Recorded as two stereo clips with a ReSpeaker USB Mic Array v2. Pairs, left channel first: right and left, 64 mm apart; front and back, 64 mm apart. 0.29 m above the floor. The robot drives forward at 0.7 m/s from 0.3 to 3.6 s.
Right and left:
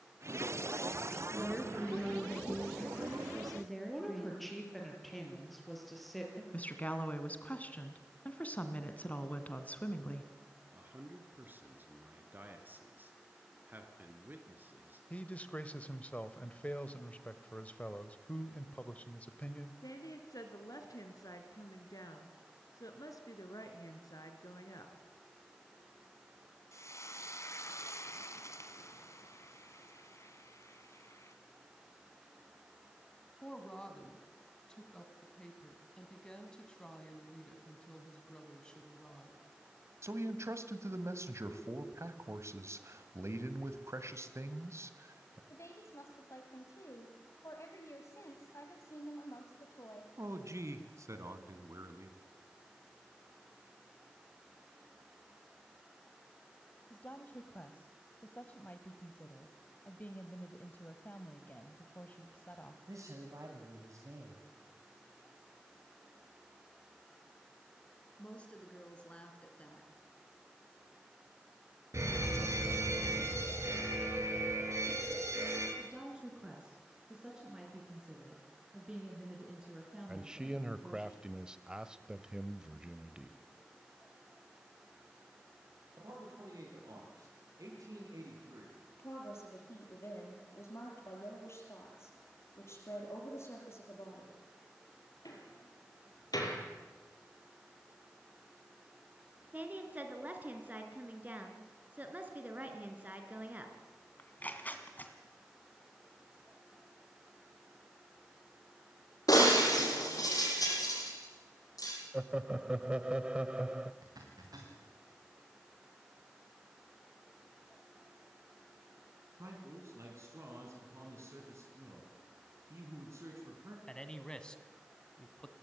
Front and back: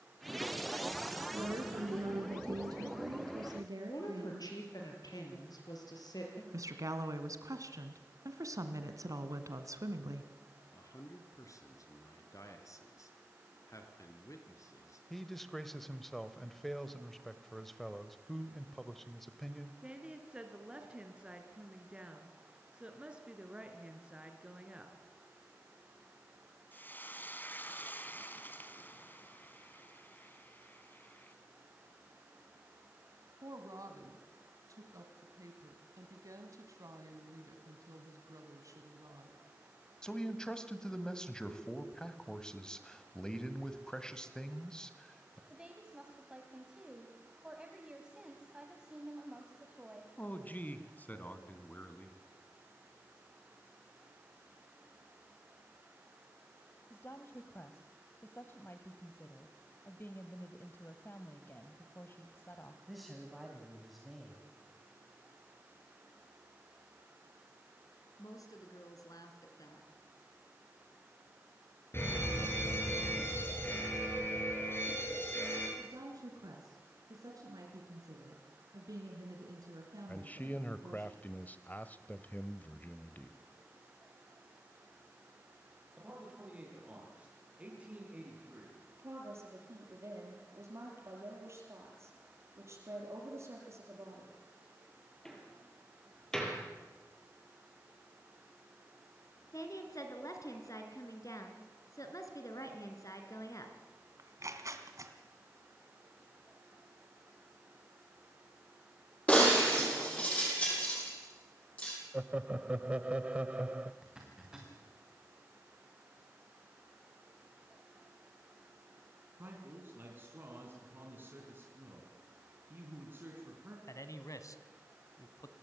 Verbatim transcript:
One of her chief entertainments was to sit... Mister Galloway was questioned, and for some minutes it all went on swimmingly. A hundred persons in my diocese have been witnesses. He disgraces himself and fails in respect for his fellows, who, in publishing his opinion... Sandy had said the left-hand side coming down, so it must be the right-hand side going up. Poor Robbie took up the paper and began to try and read it until his brother should arrive. So he entrusted to the messenger four pack horses laden with precious things. The babies must have liked them too, for every year since I have seen them amongst the toys. Oh, gee, said Ogden wearily. His daughter's request, if such it might be considered, of being admitted into her family again before she was set off. This invited him to name. Most of the girls laughed at that. His daughter's request, if such it might be considered, of being admitted into her family. And she in her craftiness asked of him virginity. Upon the twenty-eighth of August, eighteen eighty-three, progress of the heat within was marked by yellowish spots, which spread over the surface of the body. Sandy had said the left-hand side coming down, so it must be the right-hand side going up. Trifles like straws upon the surface flow. He who would search for perfect at any risk, we put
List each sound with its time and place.
1.3 s a woman speaking: straight behind, 4.5 m
3.9 s a woman speaking: straight ahead, 6.5 m
6.5 s a woman speaking: 155° right, 2.5 m
10.7 s a man speaking: 30° left, 3.5 m
15.1 s a man speaking: 75° right, 1.4 m
19.8 s a woman speaking: 105° right, 3 m
26.7 s frying: 55° right, 1.6 m
33.4 s a woman speaking: 165° right, 2.5 m
40.0 s a man speaking: 75° left, 1.8 m
45.5 s a woman speaking: 105° right, 2.5 m
50.2 s a man speaking: 60° left, 2.5 m
56.9 s a woman speaking: 35° right, 1.4 m
62.9 s a man speaking: 90° left, 2.5 m
68.2 s a woman speaking: 20° right, 4 m
71.9 s a fire alarm: 50° left, 7.5 m
75.8 s a woman speaking: 165° left, 4 m
80.1 s a man speaking: 25° left, 1.1 m
86.0 s a man speaking: 110° left, 9 m
89.0 s a woman speaking: 135° right, 6.5 m
95.2 s a door slam: 80° right, 5 m
99.5 s a woman speaking: 30° left, 3.5 m
104.2 s tearing paper: 150° right, 2.5 m
109.3 s breaking glass: 70° right, 8.5 m
112.1 s laughter: 135° left, 0.9 m
114.0 s a zipper: 100° left, 5.5 m
119.4 s a man speaking: 125° left, 4 m
123.9 s a man speaking: 15° right, 1.8 m